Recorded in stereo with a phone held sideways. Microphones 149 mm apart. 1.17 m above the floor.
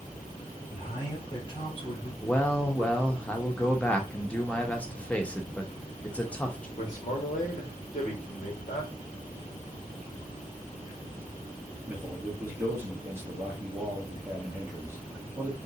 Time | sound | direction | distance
0.7 | a man speaking | 25° left (ahead or behind) | 2 m
2.2 | a man speaking | 10° left (ahead or behind) | 0.8 m
6.8 | a man speaking | 60° left (ahead or behind) | 1.3 m
11.9 | a man speaking | 15° right (ahead or behind) | 1.2 m